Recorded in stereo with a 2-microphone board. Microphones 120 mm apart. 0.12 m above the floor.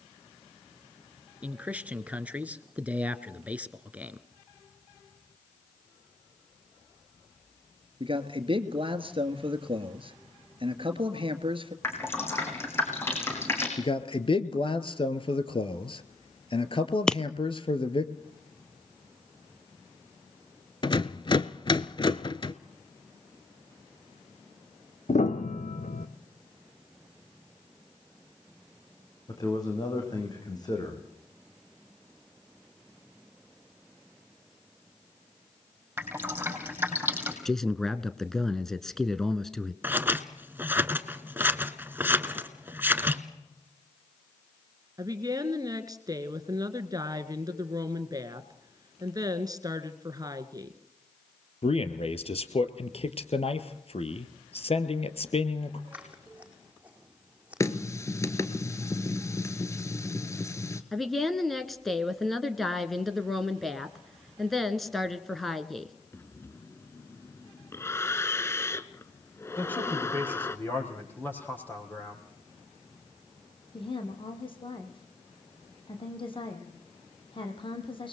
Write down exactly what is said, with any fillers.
In Christian countries, the day after the baseball game. We got a big Gladstone for the clothes and a couple of hampers for... We got a big Gladstone for the clothes and a couple of hampers for the big... But there was another thing to consider. Jason grabbed up the gun as it skidded almost to it. I began the next day with another dive into the Roman bath, and then started for Highgate. Brian raised his foot and kicked the knife free, sending it spinning. I began the next day with another dive into the Roman bath, and then started for Highgate. Then shifted the basis of the argument to less hostile ground. To him all his life, having desire, had upon possession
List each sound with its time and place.
1.4 s a man speaking: 10° right (ahead or behind), 1.3 m
8.0 s a man speaking: 50° right (ahead or behind), 2.0 m
11.8 s dripping: 20° left (ahead or behind), 6 m
13.8 s a man speaking: 50° left (ahead or behind), 1.7 m
17.1 s breaking glass: 5° left (ahead or behind), 0.5 m
20.8 s a rattle: 45° left (ahead or behind), 0.8 m
25.1 s a piano: 80° left, 1.7 m
29.3 s a man speaking: 35° left (ahead or behind), 7.5 m
36.0 s dripping: 20° right (ahead or behind), 5.5 m
37.5 s a man speaking: 5° left (ahead or behind), 1.1 m
39.8 s scissors: 15° right (ahead or behind), 1.3 m
45.0 s a woman speaking: 35° right (ahead or behind), 1.9 m
51.6 s a man speaking: 60° left (ahead or behind), 2 m
55.9 s scissors: 10° right (ahead or behind), 5.5 m
57.6 s a running tap: 25° left (ahead or behind), 1.4 m
60.9 s a woman speaking: centre (ahead or behind), 1.4 m
66.1 s breathing: 25° left (ahead or behind), 0.9 m
69.6 s a man speaking: 15° left (ahead or behind), 5.5 m
73.7 s a woman speaking: 45° left (ahead or behind), 5 m